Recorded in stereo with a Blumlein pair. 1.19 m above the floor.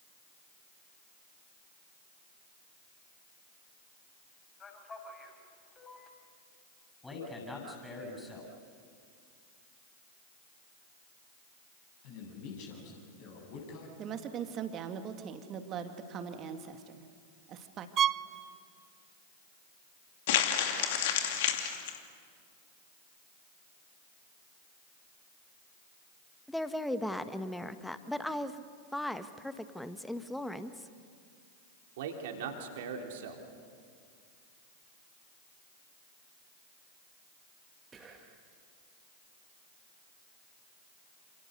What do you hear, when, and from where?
4.6 s a man speaking: 20° left, 7 m
7.0 s a man speaking: 10° left, 7.5 m
12.0 s a man speaking: 50° left, 8.5 m
14.0 s a woman speaking: 30° right, 2 m
18.0 s a violin: 30° right, 0.5 m
20.3 s crumpling: 55° left, 2.5 m
26.5 s a woman speaking: 5° left, 1.3 m
32.0 s a man speaking: 55° right, 3.5 m
37.9 s whispering: 15° right, 2 m